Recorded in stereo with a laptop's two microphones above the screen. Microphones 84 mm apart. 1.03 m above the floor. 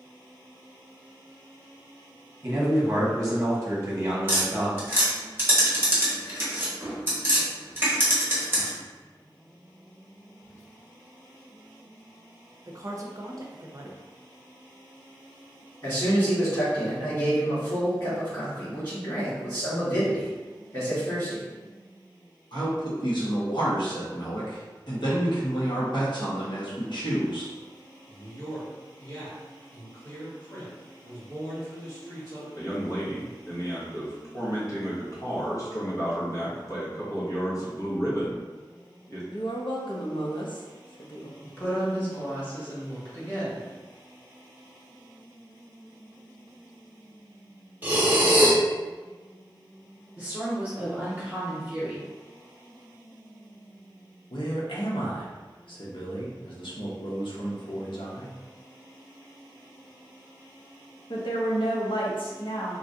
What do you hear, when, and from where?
2.4 s a man speaking: 35° right (ahead or behind), 1.1 m
4.3 s tapping: 30° right (ahead or behind), 1.1 m
10.4 s whispering: 30° left (ahead or behind), 1.1 m
12.7 s a woman speaking: 40° right (ahead or behind), 0.6 m
15.8 s a man speaking: 40° left (ahead or behind), 1.6 m
22.5 s a man speaking: 60° left (ahead or behind), 1.2 m
28.1 s a man speaking: 55° left (ahead or behind), 2.0 m
32.5 s a man speaking: 40° left (ahead or behind), 1.2 m
39.3 s a woman speaking: 65° left (ahead or behind), 0.7 m
41.4 s a woman speaking: 25° left (ahead or behind), 1.4 m
47.8 s breathing: 20° right (ahead or behind), 0.9 m
50.2 s a woman speaking: 15° right (ahead or behind), 0.7 m
54.3 s a man speaking: 75° left (ahead or behind), 1.0 m
61.1 s a woman speaking: 80° left, 0.9 m